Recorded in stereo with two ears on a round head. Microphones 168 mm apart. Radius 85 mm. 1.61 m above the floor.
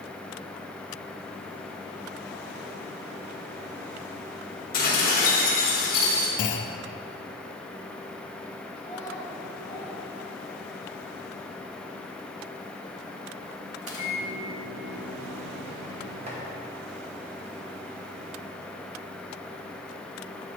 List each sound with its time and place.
4.7 s dishes clattering: 50° left (ahead or behind), 1.2 m
6.4 s a clunk: 60° left (ahead or behind), 0.5 m
8.8 s a child speaking: 20° left (ahead or behind), 2 m
13.8 s a microwave: 20° left (ahead or behind), 2 m
16.3 s chopping: 35° right (ahead or behind), 1.4 m